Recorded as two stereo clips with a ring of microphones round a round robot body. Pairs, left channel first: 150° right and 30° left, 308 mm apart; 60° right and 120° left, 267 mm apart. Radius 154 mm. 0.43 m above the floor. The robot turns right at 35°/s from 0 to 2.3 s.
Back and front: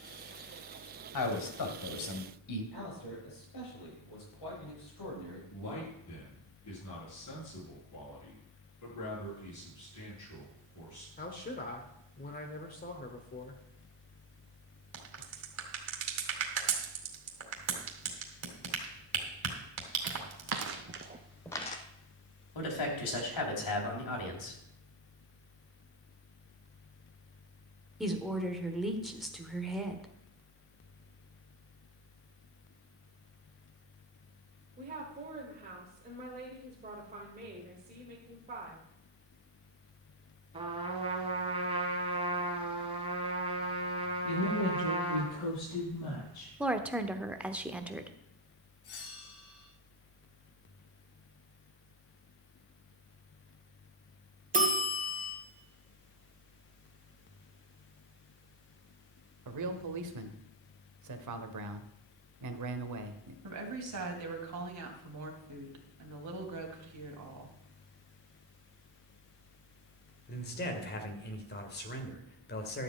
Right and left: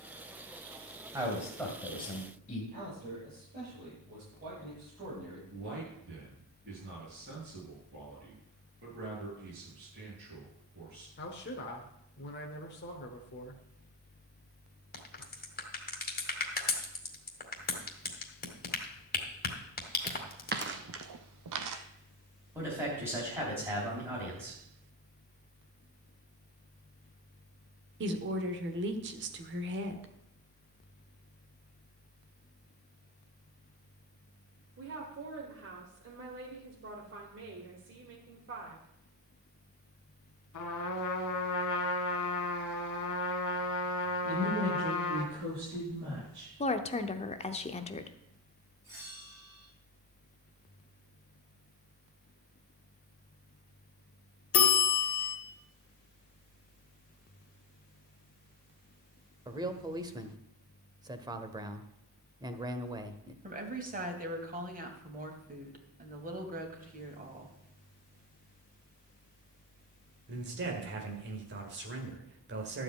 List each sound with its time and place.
1.1 s a man speaking: 165° right, 2.5 m; by 2.6 s 125° right, 2.5 m
2.7 s a man speaking: 175° right, 8 m
5.5 s a man speaking: 175° left, 7 m
11.2 s a man speaking: 95° right, 1.1 m
14.9 s a crack: 5° right, 2 m
20.0 s footsteps: 60° left, 1.8 m; by 21.8 s 155° left, 0.9 m
22.6 s a man speaking: 160° right, 3.5 m
28.0 s a woman speaking: 120° left, 1.3 m
34.8 s a woman speaking: 90° left, 1.9 m
40.5 s a trumpet: 45° right, 1.7 m
44.2 s a woman speaking: 170° left, 7.5 m
46.6 s a woman speaking: 50° right, 0.8 m
48.8 s a bell: 155° right, 3.5 m
54.5 s a bell: 30° right, 1.9 m
59.5 s a man speaking: 45° left, 1.3 m
63.4 s a woman speaking: 65° left, 2.5 m
70.3 s a man speaking: 160° left, 1.7 m